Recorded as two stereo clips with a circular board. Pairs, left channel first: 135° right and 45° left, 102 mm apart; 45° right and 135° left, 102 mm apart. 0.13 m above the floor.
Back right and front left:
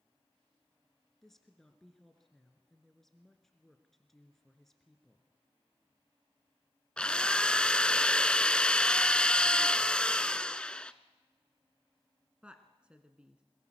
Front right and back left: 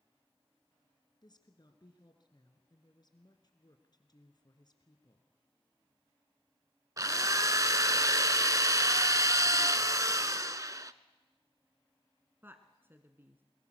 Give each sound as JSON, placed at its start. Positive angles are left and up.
{"t": 1.2, "sound": "a woman speaking", "azimuth_deg": -50, "distance_m": 1.9}
{"t": 7.0, "sound": "a drill", "azimuth_deg": 150, "distance_m": 0.6}
{"t": 12.4, "sound": "a woman speaking", "azimuth_deg": 110, "distance_m": 1.3}